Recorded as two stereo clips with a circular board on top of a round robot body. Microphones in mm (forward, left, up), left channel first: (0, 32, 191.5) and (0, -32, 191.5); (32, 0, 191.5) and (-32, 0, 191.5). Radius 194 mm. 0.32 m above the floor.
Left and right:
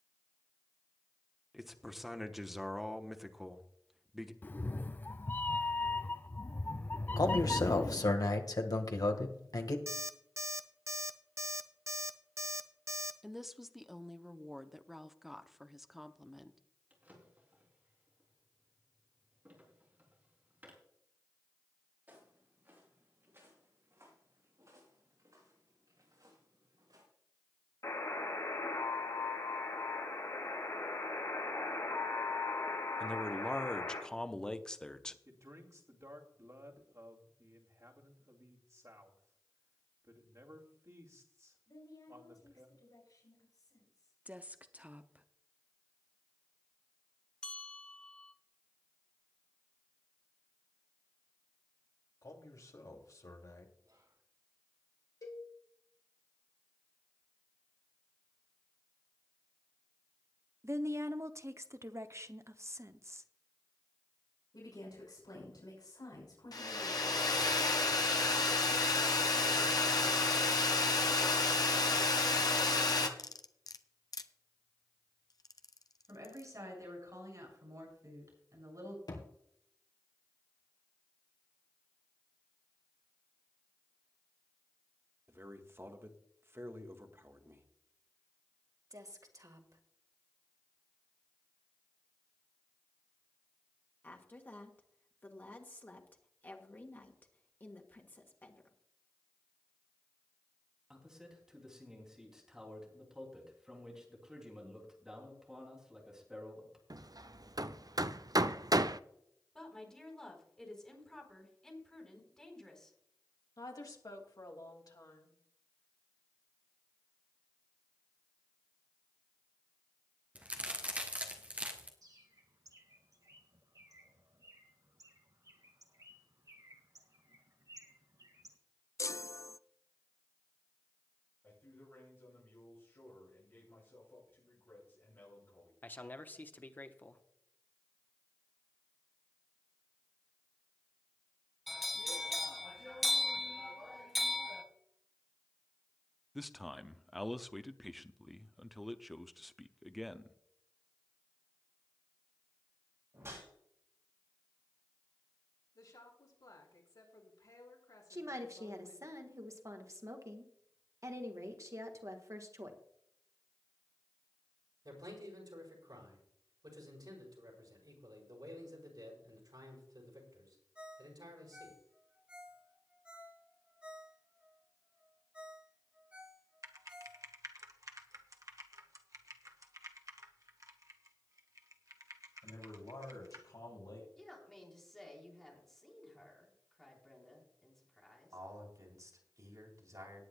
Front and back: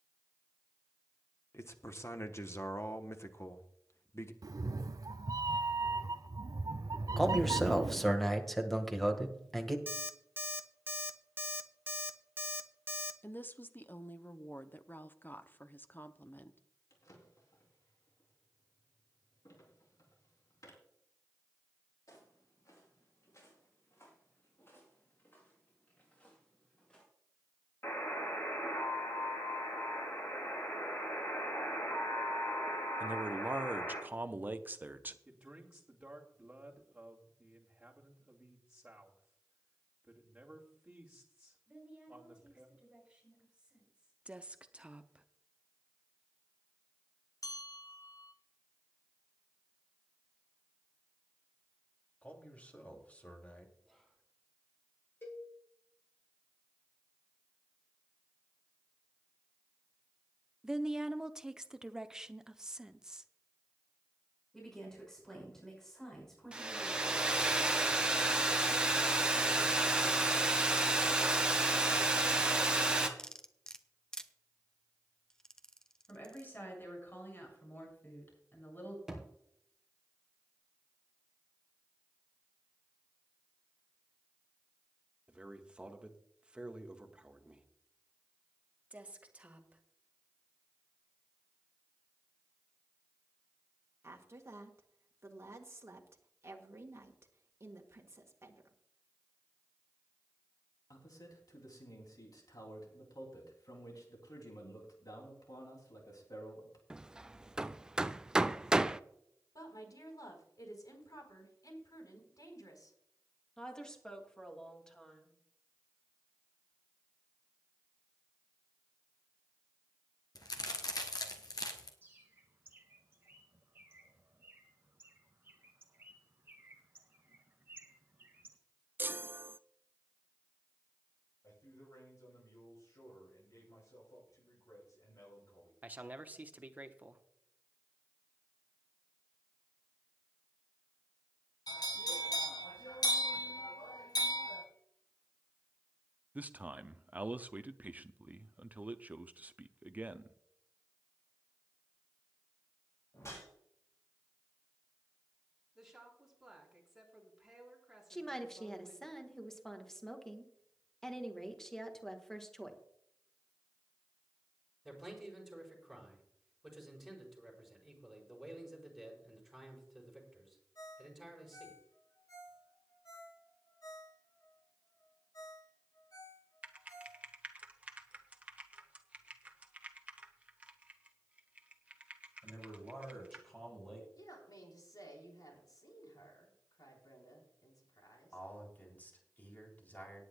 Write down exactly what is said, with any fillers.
Its personages are all mythical. Big... Calm yourself, Sir Knight, said Don Quixote, and get. And this was the only reward that Ralph got for his compliment. And there were large, calm lakes there. T- it drinks the dark blood of the inhabitant of the south, but it never feasts then the on the takes pe- the direction of sense. Desktop. Calm yourself, Sir Knight. Then the animal takes the direction of sense. He began to explain, to make signs pointing From every side they were calling out for more food, and the little... The very thought of it fairly overpowered me. Desktop. After that, the lad slept every night in the princess' bedroom. Opposite to the singing seats towered the pulpit, from which the clergyman looked down upon us like a sparrow. But, my dear love, it is improper, imprudent, dangerous. Neither spoke for a long time. Threw the reins on the mule's shoulder and gave myself up to regrets and melancholy. I shall never cease to be grateful. This time, Alice waited patiently until it chose to speak again. The shop was black, except for the paler crescent. She might if she had a son who was fond of smoking. At any rate, she ought to have first choice. Their plaintive and terrific cry, which was intended to represent equally the wailings of the dead and the triumph to the victors, had entirely ceased. And there were large, calm lakes. You don't mean to say you haven't seen her, cried Brenda in surprise. All against eager desire.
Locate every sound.
1.5 s a man speaking: 5° right, 1.4 m
4.4 s a cat meowing: 150° left, 0.5 m
7.2 s a man speaking: 85° left, 2 m
9.9 s an alarm clock: 125° right, 1.1 m
13.2 s a woman speaking: 10° right, 1.1 m
16.9 s a drawer: 30° right, 4 m
22.1 s footsteps: 30° right, 8 m; by 27.0 s 75° right, 7 m
27.8 s a buzzer: 50° left, 6.5 m
33.0 s a man speaking: 155° left, 1.2 m
35.2 s a man speaking: 110° right, 2.5 m
41.7 s a woman speaking: 105° left, 7 m
44.2 s a woman speaking: 130° right, 1.0 m
47.4 s a bell: 15° left, 1.0 m
52.2 s a man speaking: 65° left, 3 m
53.8 s whispering: 85° right, 4 m
55.2 s a cowbell: 55° left, 2 m
60.6 s a woman speaking: 105° right, 1.1 m
64.5 s a woman speaking: 85° left, 6 m
66.5 s a hair dryer: 105° left, 1.5 m
73.2 s cutlery clinking: 80° left, 0.9 m
76.1 s a woman speaking: 55° right, 7 m
79.1 s a thud: 100° left, 3 m
85.3 s a man speaking: 115° right, 1.7 m
88.9 s a woman speaking: 115° right, 2.5 m
94.0 s a woman speaking: 145° left, 1.9 m
100.9 s a man speaking: 10° right, 3.5 m
106.9 s hammering: 100° right, 0.6 m
109.5 s a woman speaking: 10° left, 4.5 m
113.6 s a woman speaking: 80° left, 3 m
120.3 s a crack: 20° right, 1.3 m
122.0 s a bird: 125° right, 1.4 m
129.0 s a chime: 125° left, 0.6 m
131.4 s a man speaking: 35° left, 7.5 m
135.8 s a man speaking: 135° left, 1.4 m
141.7 s a bell: straight ahead, 1.6 m
146.3 s a man speaking: straight behind, 0.9 m
153.1 s a whoosh: 45° right, 6.5 m
155.8 s a woman speaking: 95° left, 5 m
158.1 s a woman speaking: 80° right, 1.7 m
164.8 s a man speaking: 90° right, 5 m
170.8 s a ringtone: 20° right, 5 m
176.6 s typing on a keyboard: 115° right, 1.6 m
182.4 s a man speaking: 85° left, 8 m
184.2 s a woman speaking: 5° left, 5 m
188.3 s a man speaking: 60° right, 4 m